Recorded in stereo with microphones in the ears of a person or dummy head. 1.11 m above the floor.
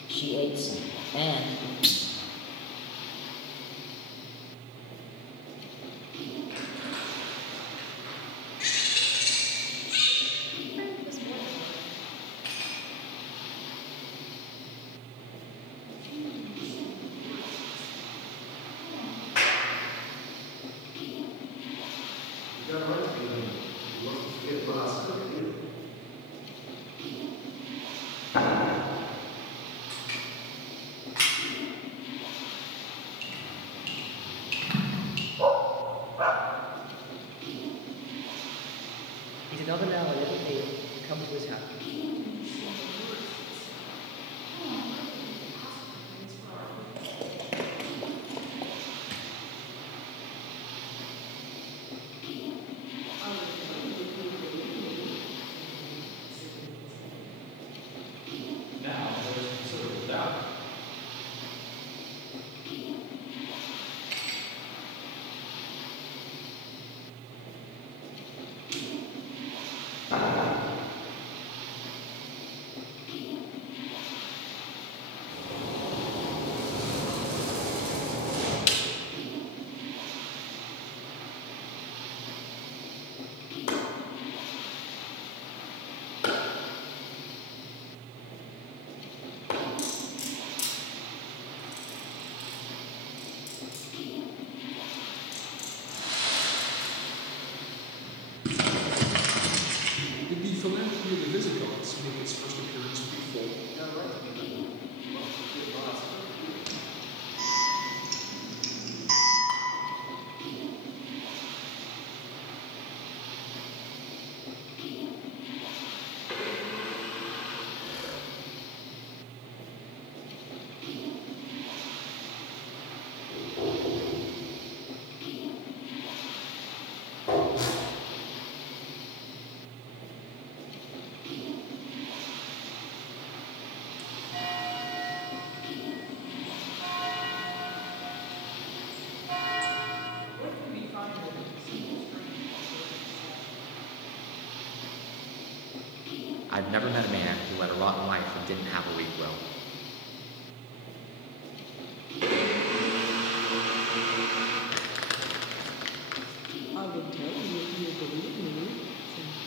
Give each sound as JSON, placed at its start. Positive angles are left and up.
{"t": 0.1, "sound": "a man speaking", "side_deg": 25, "distance_m": 0.8}
{"t": 1.8, "sound": "a clunk", "side_deg": -5, "distance_m": 1.2}
{"t": 6.5, "sound": "crumpling", "side_deg": -25, "distance_m": 3.0}
{"t": 8.6, "sound": "a bird", "side_deg": 45, "distance_m": 1.0}
{"t": 10.8, "sound": "a woman speaking", "side_deg": -65, "distance_m": 1.1}
{"t": 12.4, "sound": "cutlery clinking", "side_deg": 15, "distance_m": 1.4}
{"t": 15.8, "sound": "a woman speaking", "side_deg": -50, "distance_m": 2.0}
{"t": 19.4, "sound": "a clap", "side_deg": 40, "distance_m": 3.0}
{"t": 22.5, "sound": "a man speaking", "side_deg": 50, "distance_m": 2.0}
{"t": 28.3, "sound": "boiling", "side_deg": 60, "distance_m": 0.9}
{"t": 29.9, "sound": "crushing", "side_deg": -15, "distance_m": 3.0}
{"t": 33.2, "sound": "dripping", "side_deg": -45, "distance_m": 1.3}
{"t": 35.4, "sound": "a dog barking", "side_deg": -20, "distance_m": 1.1}
{"t": 39.5, "sound": "a man speaking", "side_deg": -40, "distance_m": 0.8}
{"t": 41.7, "sound": "a woman speaking", "side_deg": -20, "distance_m": 1.6}
{"t": 47.0, "sound": "footsteps", "side_deg": -35, "distance_m": 1.3}
{"t": 49.1, "sound": "a drawer", "side_deg": -40, "distance_m": 0.6}
{"t": 53.2, "sound": "a woman speaking", "side_deg": -5, "distance_m": 2.5}
{"t": 58.8, "sound": "a man speaking", "side_deg": -40, "distance_m": 2.5}
{"t": 64.1, "sound": "cutlery clinking", "side_deg": -50, "distance_m": 1.4}
{"t": 68.7, "sound": "a snare drum", "side_deg": -65, "distance_m": 1.5}
{"t": 70.1, "sound": "boiling", "side_deg": 35, "distance_m": 1.2}
{"t": 75.3, "sound": "a zipper", "side_deg": -50, "distance_m": 2.5}
{"t": 78.7, "sound": "a snare drum", "side_deg": 70, "distance_m": 1.3}
{"t": 83.7, "sound": "chopping", "side_deg": 45, "distance_m": 2.5}
{"t": 89.8, "sound": "cutlery clinking", "side_deg": 50, "distance_m": 1.5}
{"t": 95.9, "sound": "breathing", "side_deg": -25, "distance_m": 1.3}
{"t": 98.5, "sound": "crumpling", "side_deg": -45, "distance_m": 0.8}
{"t": 100.3, "sound": "a man speaking", "side_deg": -55, "distance_m": 1.1}
{"t": 103.6, "sound": "a man speaking", "side_deg": 45, "distance_m": 1.9}
{"t": 106.7, "sound": "an alarm", "side_deg": -80, "distance_m": 1.9}
{"t": 109.5, "sound": "dishes clattering", "side_deg": 50, "distance_m": 1.2}
{"t": 116.3, "sound": "a blender", "side_deg": 5, "distance_m": 1.1}
{"t": 117.8, "sound": "breathing", "side_deg": 0, "distance_m": 1.4}
{"t": 123.3, "sound": "knocking", "side_deg": 15, "distance_m": 2.5}
{"t": 127.5, "sound": "a whoosh", "side_deg": 15, "distance_m": 0.6}
{"t": 134.0, "sound": "a bell", "side_deg": -50, "distance_m": 1.0}
{"t": 140.4, "sound": "a woman speaking", "side_deg": -55, "distance_m": 3.0}
{"t": 146.5, "sound": "a man speaking", "side_deg": -70, "distance_m": 0.6}
{"t": 152.2, "sound": "a blender", "side_deg": -35, "distance_m": 0.9}
{"t": 154.7, "sound": "crumpling", "side_deg": 55, "distance_m": 0.6}
{"t": 156.8, "sound": "a woman speaking", "side_deg": 15, "distance_m": 0.7}